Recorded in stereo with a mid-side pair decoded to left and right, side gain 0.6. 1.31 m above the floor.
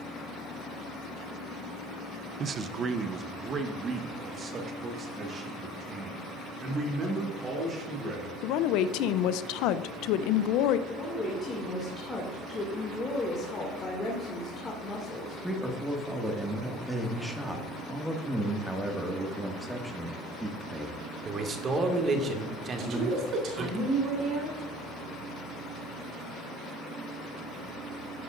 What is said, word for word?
Missus Greeley was a great reader of such books as she contained, and remembered all she read. The runaway team was tugged to an inglorious The runaway team was tugged to an inglorious halt by Remsen's tough muscles. Three or four followed him without letting a shot, all of whom, however, with one exception, he played. To restore religion, gentlemen. What was the time when you were there?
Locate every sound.
2.4 s a man speaking: 40° right, 0.6 m
8.4 s a woman speaking: 70° left, 0.5 m
10.9 s a woman speaking: 30° left, 2.5 m
15.4 s a man speaking: 10° right, 1.9 m
21.2 s a man speaking: 35° right, 1.9 m
22.8 s a woman speaking: 55° right, 4 m